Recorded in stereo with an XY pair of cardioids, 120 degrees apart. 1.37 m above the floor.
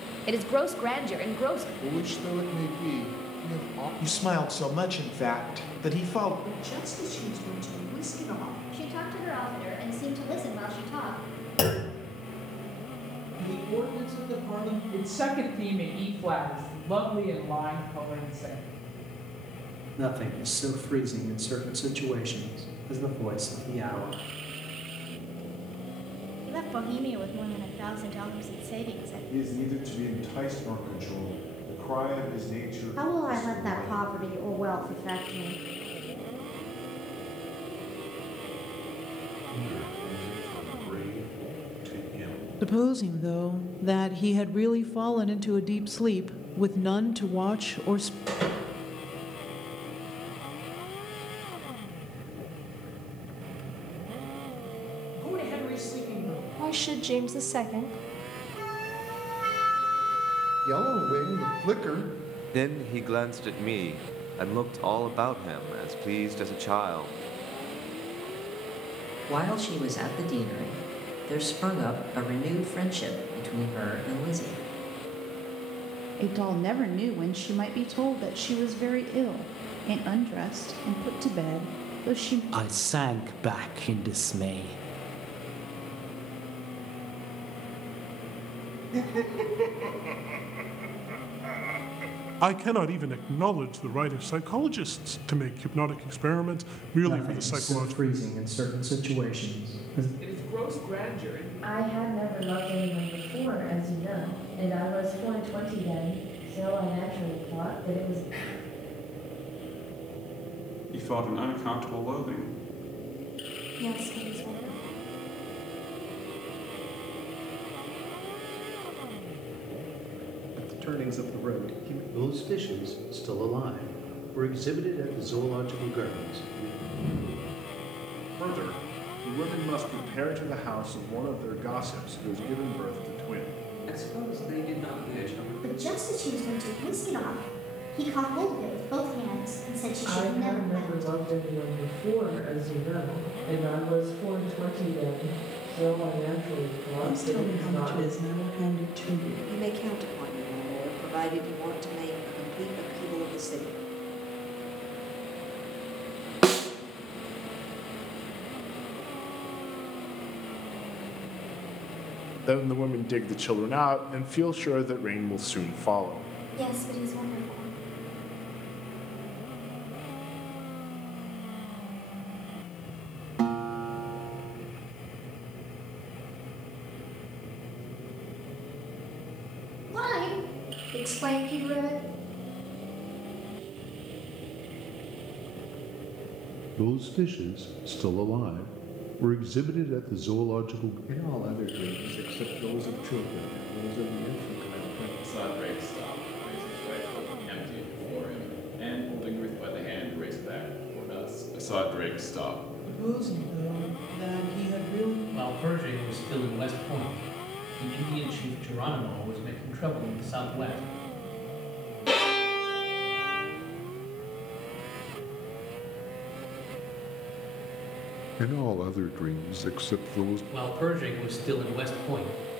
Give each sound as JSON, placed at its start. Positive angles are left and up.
{"t": 0.3, "sound": "a woman speaking", "azimuth_deg": -10, "distance_m": 0.7}
{"t": 1.8, "sound": "a man speaking", "azimuth_deg": 10, "distance_m": 1.7}
{"t": 4.0, "sound": "a man speaking", "azimuth_deg": 40, "distance_m": 1.7}
{"t": 6.4, "sound": "a woman speaking", "azimuth_deg": 35, "distance_m": 4.5}
{"t": 8.7, "sound": "a woman speaking", "azimuth_deg": 45, "distance_m": 3.0}
{"t": 11.6, "sound": "a clunk", "azimuth_deg": 55, "distance_m": 2.5}
{"t": 13.4, "sound": "a man speaking", "azimuth_deg": -45, "distance_m": 6.5}
{"t": 14.9, "sound": "a woman speaking", "azimuth_deg": -20, "distance_m": 1.9}
{"t": 20.0, "sound": "a man speaking", "azimuth_deg": -25, "distance_m": 3.0}
{"t": 26.5, "sound": "a woman speaking", "azimuth_deg": -45, "distance_m": 1.8}
{"t": 29.3, "sound": "a man speaking", "azimuth_deg": 50, "distance_m": 2.5}
{"t": 33.0, "sound": "a woman speaking", "azimuth_deg": -5, "distance_m": 1.2}
{"t": 39.5, "sound": "a man speaking", "azimuth_deg": -20, "distance_m": 4.0}
{"t": 42.6, "sound": "a woman speaking", "azimuth_deg": 15, "distance_m": 0.6}
{"t": 48.3, "sound": "a door slam", "azimuth_deg": -5, "distance_m": 6.5}
{"t": 55.1, "sound": "a woman speaking", "azimuth_deg": 30, "distance_m": 5.0}
{"t": 56.6, "sound": "a woman speaking", "azimuth_deg": -50, "distance_m": 0.6}
{"t": 58.6, "sound": "a flute", "azimuth_deg": -5, "distance_m": 5.5}
{"t": 60.6, "sound": "a man speaking", "azimuth_deg": -35, "distance_m": 1.7}
{"t": 62.5, "sound": "a man speaking", "azimuth_deg": -65, "distance_m": 0.5}
{"t": 69.3, "sound": "a man speaking", "azimuth_deg": 0, "distance_m": 2.0}
{"t": 76.2, "sound": "a woman speaking", "azimuth_deg": -60, "distance_m": 0.7}
{"t": 82.5, "sound": "a man speaking", "azimuth_deg": -50, "distance_m": 0.8}
{"t": 88.9, "sound": "laughter", "azimuth_deg": -35, "distance_m": 2.0}
{"t": 92.4, "sound": "a man speaking", "azimuth_deg": -35, "distance_m": 0.5}
{"t": 97.0, "sound": "a man speaking", "azimuth_deg": -40, "distance_m": 1.5}
{"t": 100.2, "sound": "a woman speaking", "azimuth_deg": -10, "distance_m": 5.5}
{"t": 101.6, "sound": "a woman speaking", "azimuth_deg": 10, "distance_m": 6.5}
{"t": 108.3, "sound": "whispering", "azimuth_deg": 45, "distance_m": 5.5}
{"t": 110.9, "sound": "a man speaking", "azimuth_deg": 15, "distance_m": 2.5}
{"t": 113.8, "sound": "a woman speaking", "azimuth_deg": 50, "distance_m": 2.5}
{"t": 120.6, "sound": "a man speaking", "azimuth_deg": -70, "distance_m": 1.8}
{"t": 122.1, "sound": "a man speaking", "azimuth_deg": -45, "distance_m": 3.5}
{"t": 126.8, "sound": "a whoosh", "azimuth_deg": 20, "distance_m": 1.5}
{"t": 128.4, "sound": "a man speaking", "azimuth_deg": -50, "distance_m": 2.5}
{"t": 133.9, "sound": "a man speaking", "azimuth_deg": 60, "distance_m": 3.5}
{"t": 135.6, "sound": "a woman speaking", "azimuth_deg": -15, "distance_m": 3.0}
{"t": 140.1, "sound": "a woman speaking", "azimuth_deg": -20, "distance_m": 6.0}
{"t": 147.1, "sound": "a woman speaking", "azimuth_deg": 20, "distance_m": 4.0}
{"t": 149.5, "sound": "a woman speaking", "azimuth_deg": -25, "distance_m": 2.5}
{"t": 156.4, "sound": "a snare drum", "azimuth_deg": -30, "distance_m": 1.0}
{"t": 162.5, "sound": "a man speaking", "azimuth_deg": 30, "distance_m": 0.8}
{"t": 166.6, "sound": "a woman speaking", "azimuth_deg": 0, "distance_m": 5.0}
{"t": 173.4, "sound": "a guitar", "azimuth_deg": -50, "distance_m": 1.7}
{"t": 179.9, "sound": "a woman speaking", "azimuth_deg": -25, "distance_m": 2.5}
{"t": 186.8, "sound": "a man speaking", "azimuth_deg": -70, "distance_m": 0.6}
{"t": 191.1, "sound": "a man speaking", "azimuth_deg": 70, "distance_m": 1.2}
{"t": 195.2, "sound": "a man speaking", "azimuth_deg": 10, "distance_m": 7.0}
{"t": 201.5, "sound": "a man speaking", "azimuth_deg": 30, "distance_m": 2.5}
{"t": 202.9, "sound": "a woman speaking", "azimuth_deg": -5, "distance_m": 5.0}
{"t": 205.3, "sound": "a man speaking", "azimuth_deg": 20, "distance_m": 7.0}
{"t": 212.1, "sound": "a violin", "azimuth_deg": 20, "distance_m": 1.9}
{"t": 218.4, "sound": "a man speaking", "azimuth_deg": 65, "distance_m": 0.5}
{"t": 220.5, "sound": "a man speaking", "azimuth_deg": -5, "distance_m": 3.5}